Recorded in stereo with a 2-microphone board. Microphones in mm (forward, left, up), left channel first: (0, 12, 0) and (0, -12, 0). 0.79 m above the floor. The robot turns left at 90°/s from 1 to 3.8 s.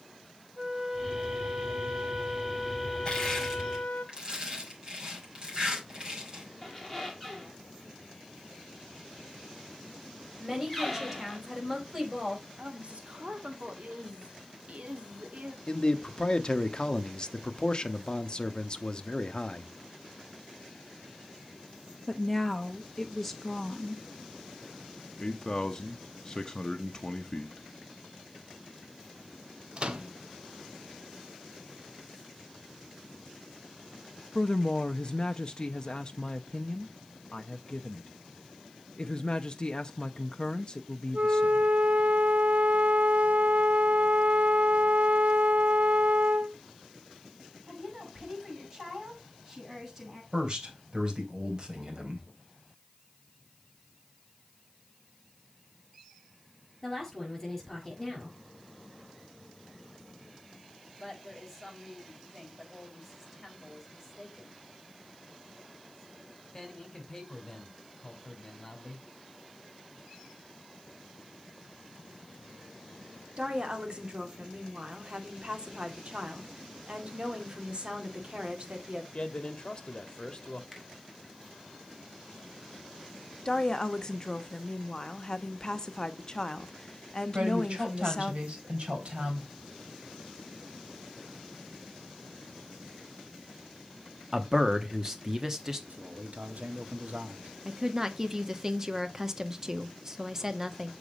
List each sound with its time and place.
0.6 s a flute: 30° right, 0.8 m; by 4.0 s 80° left, 0.8 m
3.0 s crushing: 35° left (ahead or behind), 5.5 m; by 6.5 s 30° right (ahead or behind), 5.5 m
6.6 s a squeak: 5° left (ahead or behind), 2.5 m
10.4 s a woman speaking: 10° right (ahead or behind), 4 m
12.6 s a woman speaking: 60° right (ahead or behind), 2.5 m
15.7 s a man speaking: 35° left (ahead or behind), 0.9 m
22.1 s a woman speaking: 10° left (ahead or behind), 0.8 m
25.2 s a man speaking: 25° left (ahead or behind), 0.9 m
29.8 s a microwave: 40° right (ahead or behind), 1.1 m
34.4 s a woman speaking: 40° left (ahead or behind), 0.5 m
41.1 s a flute: 75° right (ahead or behind), 0.9 m
47.7 s a woman speaking: 20° right (ahead or behind), 6 m
50.3 s a man speaking: 35° right (ahead or behind), 3.5 m
56.8 s a woman speaking: 15° left (ahead or behind), 5 m
61.0 s a woman speaking: centre (ahead or behind), 4 m
66.5 s a man speaking: 20° left (ahead or behind), 3 m
73.4 s a woman speaking: 40° right (ahead or behind), 2 m
79.1 s a man speaking: 40° left (ahead or behind), 1.4 m
80.7 s a finger snap: 5° right (ahead or behind), 2.5 m
83.5 s a woman speaking: 30° left (ahead or behind), 0.9 m
87.3 s a woman speaking: 50° right (ahead or behind), 4.5 m
94.3 s a man speaking: 20° right (ahead or behind), 1.0 m
95.9 s a man speaking: 70° right (ahead or behind), 1.2 m
97.7 s a woman speaking: 20° right (ahead or behind), 0.9 m